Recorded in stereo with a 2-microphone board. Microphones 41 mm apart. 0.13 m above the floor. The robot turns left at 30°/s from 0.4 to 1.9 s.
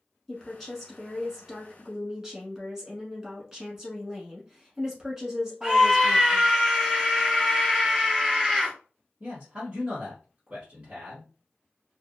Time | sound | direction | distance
0.3 | a woman speaking | 5° left (ahead or behind) | 1.1 m
5.6 | a scream | 20° right (ahead or behind) | 1.6 m
9.2 | a man speaking | 25° right (ahead or behind) | 1.4 m